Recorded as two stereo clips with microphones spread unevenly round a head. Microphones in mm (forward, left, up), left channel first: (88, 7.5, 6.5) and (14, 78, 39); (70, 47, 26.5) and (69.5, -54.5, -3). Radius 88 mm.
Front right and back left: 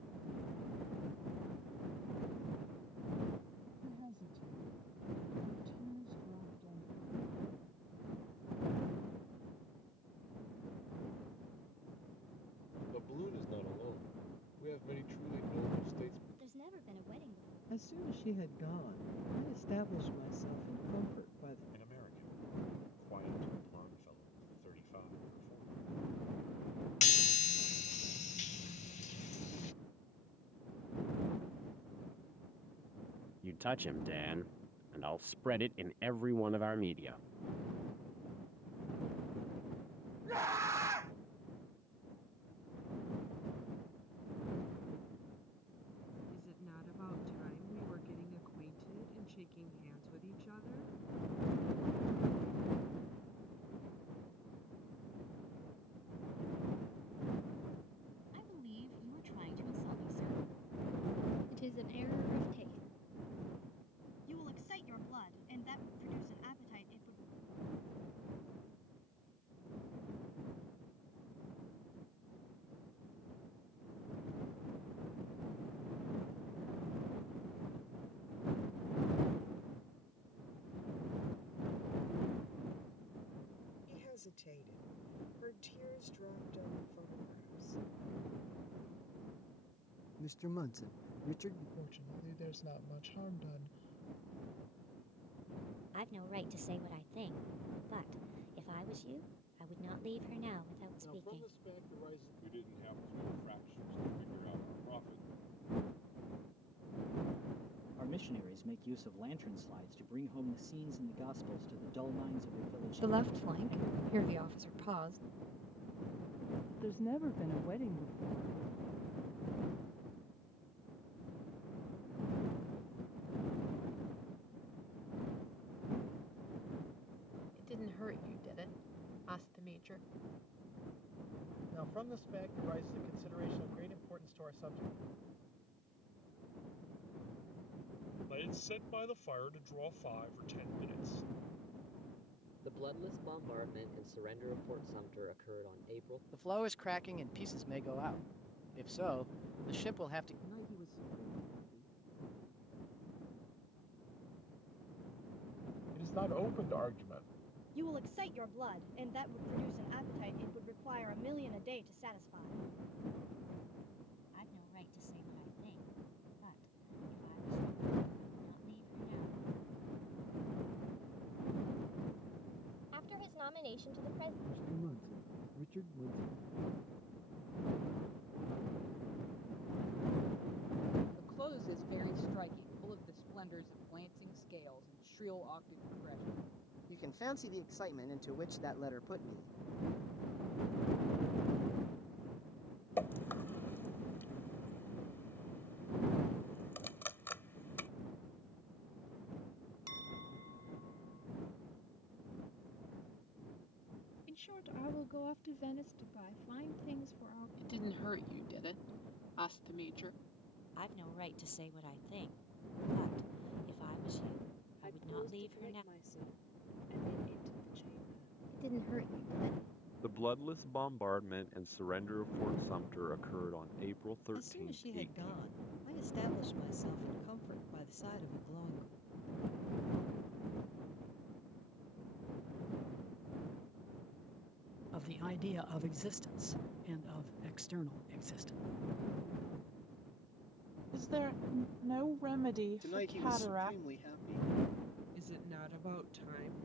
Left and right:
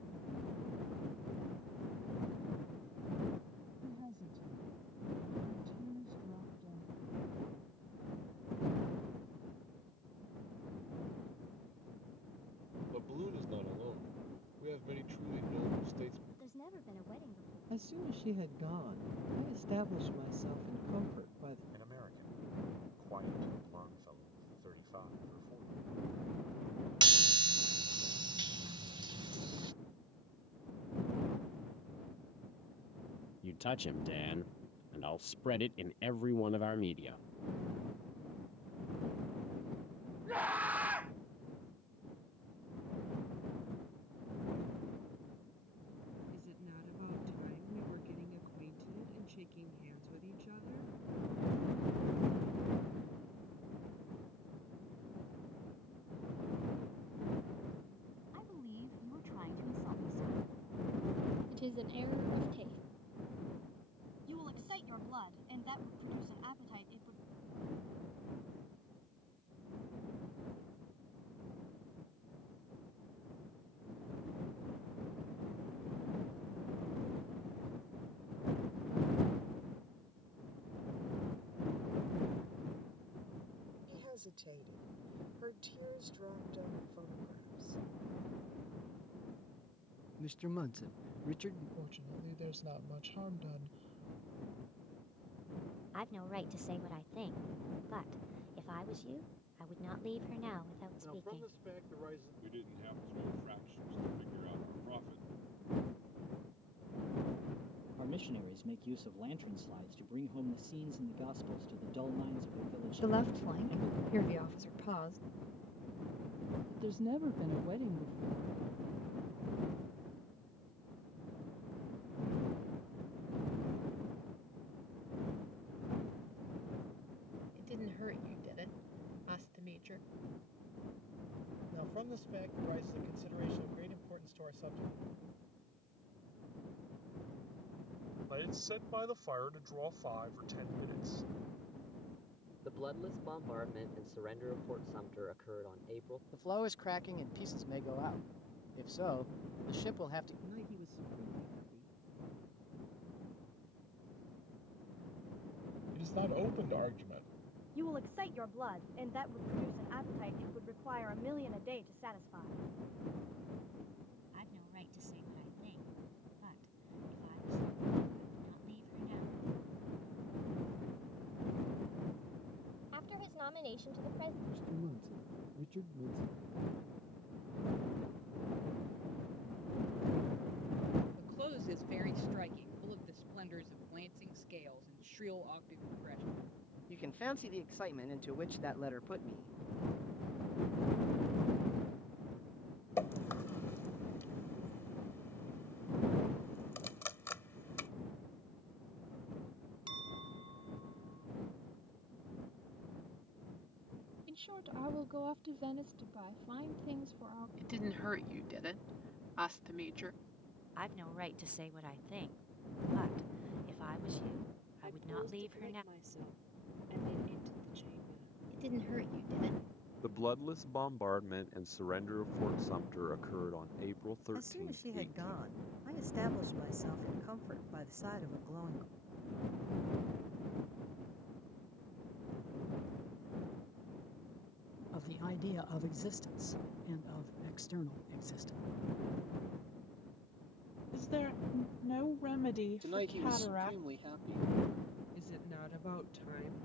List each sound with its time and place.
3.8 s a woman speaking: 160° right
12.9 s a man speaking: 90° right
16.3 s a woman speaking: 155° left
17.7 s a woman speaking: 75° right
21.7 s a man speaking: 40° right
27.0 s a chime: 45° right
33.4 s a man speaking: 60° left
40.3 s a scream: 175° left
46.3 s a woman speaking: 135° right
58.3 s a woman speaking: 170° right
61.5 s a woman speaking: 50° right
64.3 s a woman speaking: 55° right
83.9 s a woman speaking: 50° right
90.2 s a man speaking: 25° left
91.8 s a woman speaking: 75° right
95.9 s a woman speaking: 175° left
101.0 s a man speaking: 15° right
102.4 s a man speaking: 95° right
108.0 s a man speaking: 155° right
113.0 s a woman speaking: 120° left
116.7 s a woman speaking: 140° right
127.5 s a woman speaking: 135° right
131.7 s a man speaking: 145° right
138.3 s a man speaking: 40° right
142.7 s a man speaking: 175° left
146.3 s a man speaking: 50° left
150.4 s a man speaking: 115° right
155.9 s a man speaking: 125° right
157.8 s a woman speaking: 175° right
164.3 s a woman speaking: 95° right
172.9 s a woman speaking: 160° right
174.4 s a man speaking: 145° right
181.2 s a woman speaking: 120° right
186.9 s a man speaking: 15° left
193.0 s dripping: 35° left
199.9 s a clink: 160° right
204.3 s a woman speaking: 55° right
207.6 s a woman speaking: 10° right
210.8 s a woman speaking: 5° right
214.8 s a woman speaking: 85° right
218.5 s a woman speaking: 125° right
220.0 s a man speaking: 30° left
224.3 s a woman speaking: 20° right
234.9 s a man speaking: 65° left
240.9 s a woman speaking: 90° left
242.8 s a man speaking: 60° right
245.2 s a woman speaking: 135° left